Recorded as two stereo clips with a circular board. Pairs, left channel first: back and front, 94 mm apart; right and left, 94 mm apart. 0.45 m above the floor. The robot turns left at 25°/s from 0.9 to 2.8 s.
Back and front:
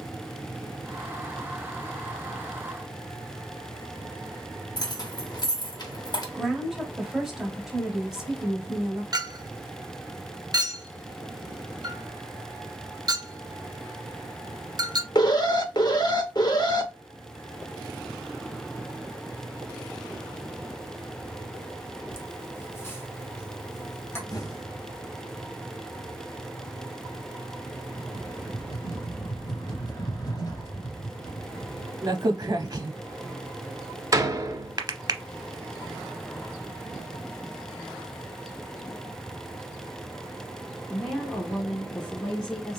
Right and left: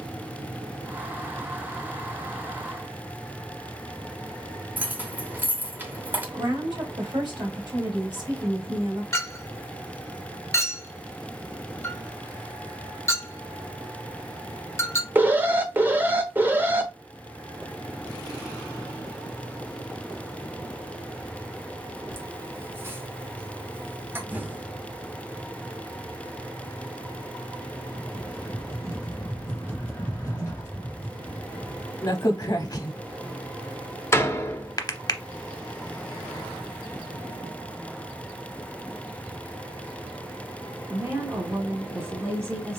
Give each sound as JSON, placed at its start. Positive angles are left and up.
{"t": 4.8, "sound": "keys jangling", "azimuth_deg": 155, "distance_m": 0.9}
{"t": 6.3, "sound": "a woman speaking", "azimuth_deg": 85, "distance_m": 1.6}
{"t": 9.1, "sound": "a clink", "azimuth_deg": -35, "distance_m": 0.5}
{"t": 15.2, "sound": "an alarm", "azimuth_deg": 155, "distance_m": 0.7}
{"t": 22.1, "sound": "laughter", "azimuth_deg": 140, "distance_m": 1.0}
{"t": 24.3, "sound": "an explosion", "azimuth_deg": 155, "distance_m": 0.6}
{"t": 28.0, "sound": "a rattle", "azimuth_deg": -140, "distance_m": 1.8}
{"t": 32.0, "sound": "a crack", "azimuth_deg": -45, "distance_m": 0.6}
{"t": 34.1, "sound": "a door slam", "azimuth_deg": -40, "distance_m": 0.5}
{"t": 40.9, "sound": "a woman speaking", "azimuth_deg": 105, "distance_m": 0.9}